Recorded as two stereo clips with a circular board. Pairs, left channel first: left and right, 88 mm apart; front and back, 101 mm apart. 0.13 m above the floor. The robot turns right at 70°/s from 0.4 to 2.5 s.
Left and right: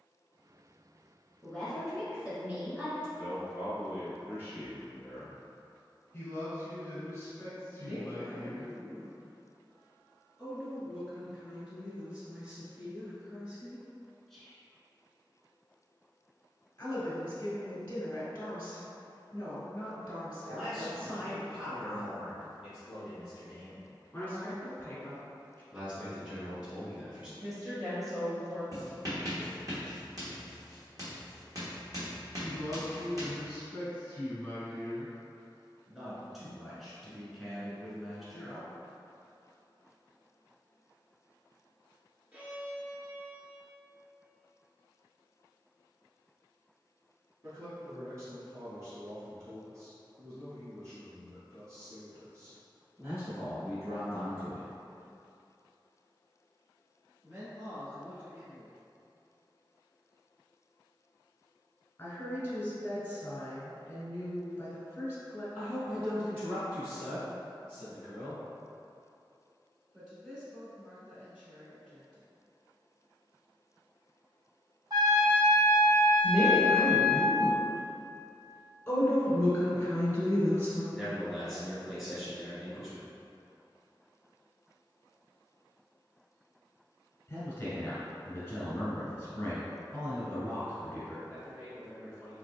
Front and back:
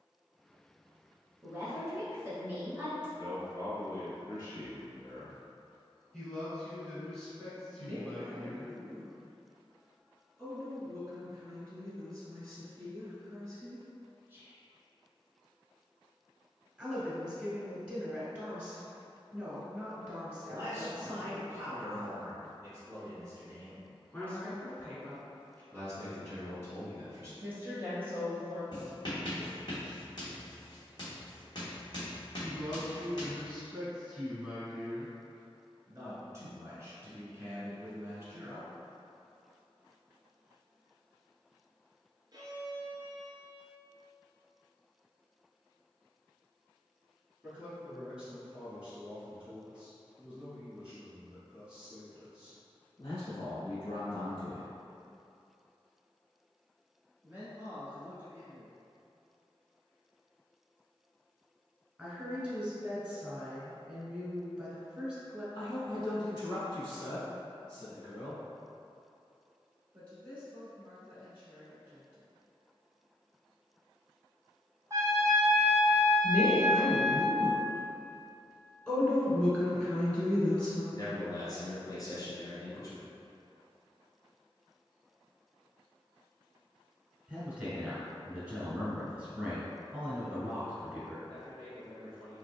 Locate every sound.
1.4 s a woman speaking: 145° left, 1.6 m; by 3.1 s 140° right, 1.6 m
3.2 s a man speaking: 35° right, 1.7 m
6.1 s a man speaking: 80° left, 1.3 m
7.8 s a woman speaking: 155° right, 1.5 m
14.3 s whispering: 170° left, 1.1 m
16.8 s a woman speaking: 120° left, 1.1 m
20.5 s a man speaking: 160° right, 1.8 m
24.1 s a woman speaking: 55° left, 1.3 m
25.7 s a man speaking: 150° right, 1.8 m
27.4 s a woman speaking: 120° right, 1.8 m
28.7 s writing: 45° right, 1.5 m
32.4 s a man speaking: 125° left, 1.4 m
35.9 s a man speaking: 175° right, 1.3 m
42.3 s a violin: 155° right, 0.8 m
47.4 s a man speaking: 105° right, 1.5 m
53.0 s a man speaking: 30° right, 1.6 m
57.2 s a man speaking: 130° right, 1.2 m
62.0 s a woman speaking: 110° left, 1.3 m
65.5 s a man speaking: 30° right, 1.8 m
69.9 s a woman speaking: 150° right, 1.2 m
74.9 s a trumpet: 120° right, 0.9 m
76.2 s a woman speaking: 70° left, 1.5 m
80.9 s a man speaking: 5° right, 1.4 m
87.3 s a man speaking: 120° left, 1.3 m
91.3 s a man speaking: 145° right, 1.7 m